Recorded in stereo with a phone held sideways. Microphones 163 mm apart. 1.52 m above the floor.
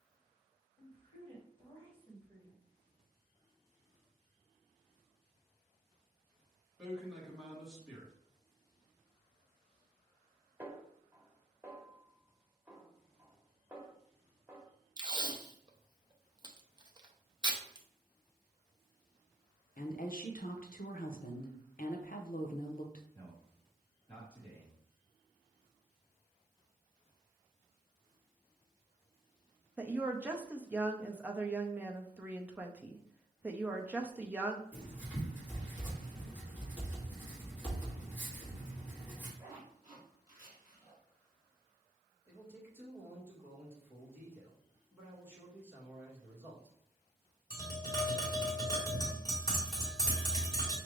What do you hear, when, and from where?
0.8 s a woman speaking: 10° left (ahead or behind), 2 m
6.8 s a man speaking: 5° right (ahead or behind), 1.7 m
10.6 s a snare drum: 10° right (ahead or behind), 1.3 m
15.0 s tape being pulled: 25° right (ahead or behind), 0.6 m
19.8 s a woman speaking: 60° left (ahead or behind), 0.7 m
23.1 s a man speaking: 10° left (ahead or behind), 2.5 m
29.8 s a woman speaking: 10° right (ahead or behind), 0.6 m
34.7 s writing: 10° right (ahead or behind), 2.5 m
39.4 s a zipper: 25° right (ahead or behind), 1.9 m
42.3 s a man speaking: 10° right (ahead or behind), 1.8 m
47.5 s tapping: 25° left (ahead or behind), 1.8 m